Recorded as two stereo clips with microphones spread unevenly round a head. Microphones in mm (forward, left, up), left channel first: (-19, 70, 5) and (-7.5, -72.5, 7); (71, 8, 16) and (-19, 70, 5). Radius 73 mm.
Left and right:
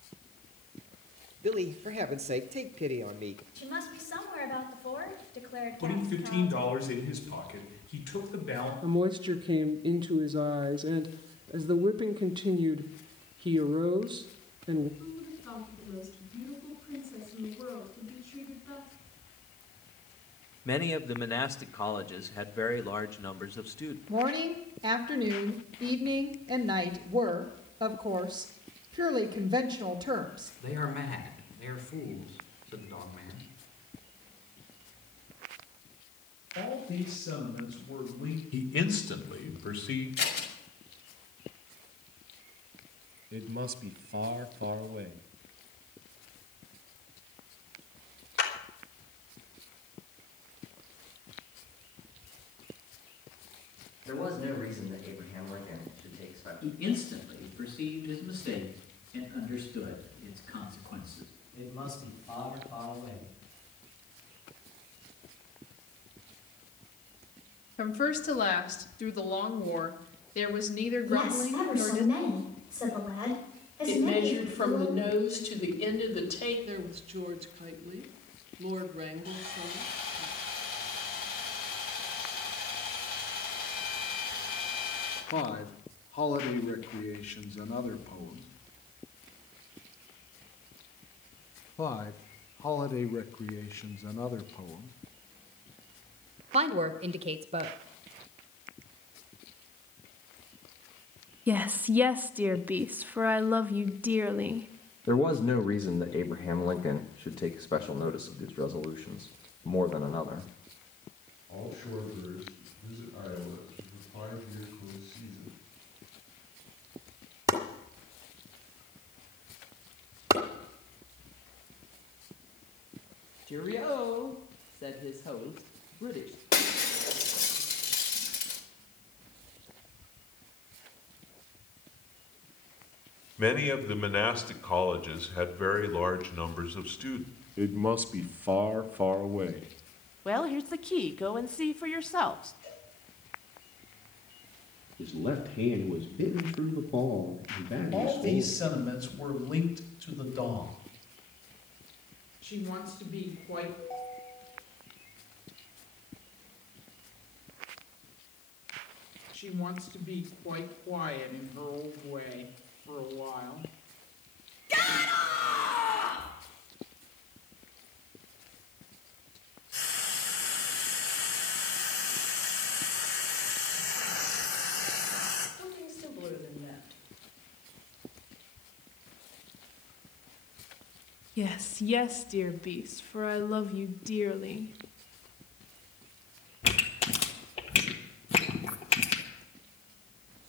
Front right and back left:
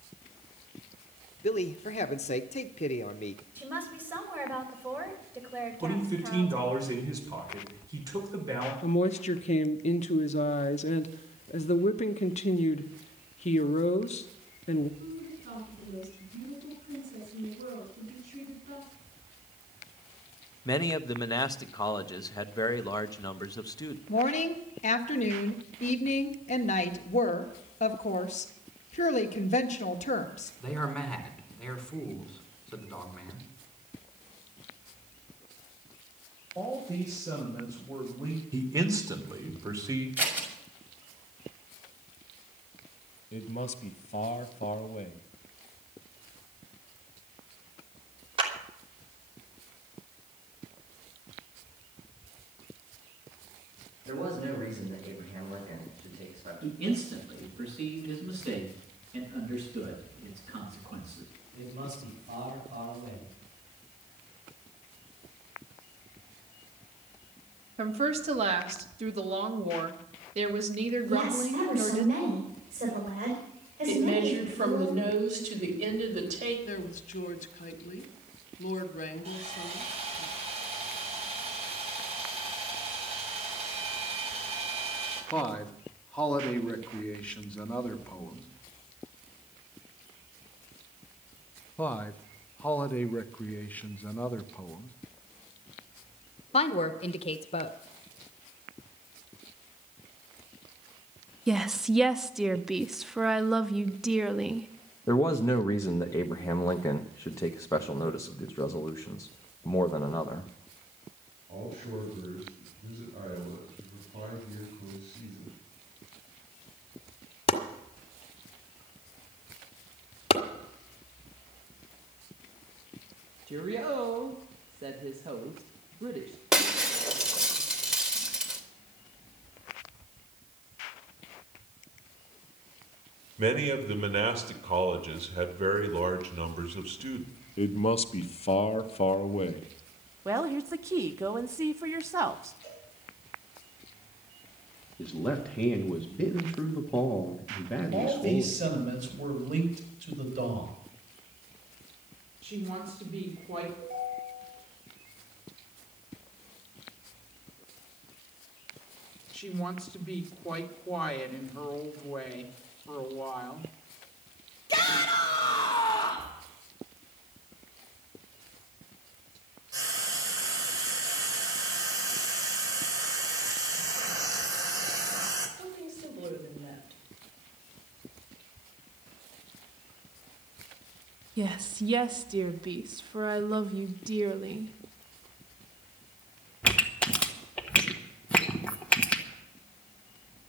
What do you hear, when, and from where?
1.4 s a man speaking: 45° right, 0.8 m
3.5 s a woman speaking: 70° left, 4 m
5.8 s a man speaking: 90° left, 4.5 m
8.8 s a woman speaking: 30° right, 0.8 m
15.0 s a woman speaking: 165° left, 7.5 m
20.6 s a man speaking: 25° left, 0.9 m
24.1 s a woman speaking: 20° right, 1.2 m
30.6 s a man speaking: 50° left, 3.5 m
36.5 s a man speaking: 90° left, 4.5 m
38.5 s a man speaking: 85° left, 3 m
40.2 s scissors: 70° left, 5.5 m
43.3 s a man speaking: 65° right, 0.9 m
48.4 s a clap: 110° left, 3 m
54.0 s a man speaking: 135° left, 8 m
56.6 s a man speaking: 125° left, 10 m
61.5 s a man speaking: 155° left, 8 m
67.8 s a woman speaking: 130° left, 1.8 m
71.0 s a woman speaking: 160° left, 4.5 m
73.9 s a woman speaking: 140° left, 4 m
76.7 s a woman speaking: 35° right, 1.7 m
79.2 s sawing: 120° left, 4 m
85.3 s a man speaking: 45° left, 1.9 m
91.8 s a man speaking: 40° left, 0.9 m
96.5 s a woman speaking: 50° right, 0.9 m
101.5 s a woman speaking: 150° right, 0.6 m
105.1 s a man speaking: 30° left, 0.8 m
111.5 s a man speaking: 140° left, 5.5 m
117.5 s chopping: 20° right, 1.6 m
123.5 s a woman speaking: 135° left, 1.4 m
126.5 s breaking glass: 60° left, 2.5 m
133.4 s a man speaking: 175° left, 1.7 m
137.6 s a man speaking: 5° right, 0.8 m
140.2 s a woman speaking: 170° left, 0.8 m
142.6 s a cowbell: 120° left, 7.5 m
145.0 s a man speaking: 45° left, 1.7 m
147.9 s a man speaking: 160° left, 4.5 m
152.4 s a woman speaking: 120° left, 3.5 m
153.8 s a ringtone: 170° left, 4.5 m
159.3 s a woman speaking: 50° left, 2.5 m
164.7 s a shout: 20° left, 1.7 m
169.7 s frying: 90° left, 4 m
175.6 s a woman speaking: 130° left, 5.5 m
181.4 s a woman speaking: 120° left, 1.0 m
186.6 s a pop: 45° left, 1.6 m